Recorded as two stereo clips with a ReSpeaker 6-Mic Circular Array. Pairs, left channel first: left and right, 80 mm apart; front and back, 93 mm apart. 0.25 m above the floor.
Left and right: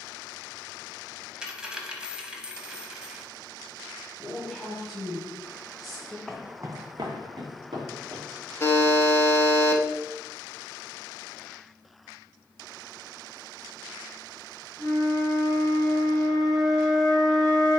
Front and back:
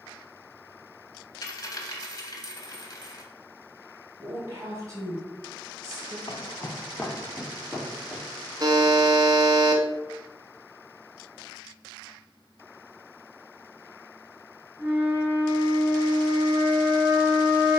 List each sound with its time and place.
1.4 s a dropped coin: 15° right, 0.7 m
4.2 s a woman speaking: straight behind, 1.4 m
6.3 s footsteps: 10° left, 0.6 m; by 8.2 s 100° right, 2.5 m
8.6 s a buzzer: 140° left, 0.7 m
14.8 s a flute: 130° left, 1.2 m